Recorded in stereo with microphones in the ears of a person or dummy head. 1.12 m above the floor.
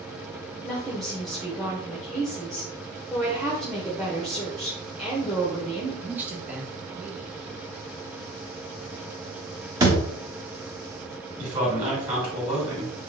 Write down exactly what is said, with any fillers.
Nothing seems to be gone from the cases, though I'd have to make a better search and go over the information then. You've got an uncountable loading.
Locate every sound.
0.6 s a woman speaking: centre (ahead or behind), 0.8 m
6.0 s a man speaking: 10° right (ahead or behind), 1.0 m
9.8 s a thud: 15° right (ahead or behind), 0.7 m
11.4 s a man speaking: 20° right (ahead or behind), 2.0 m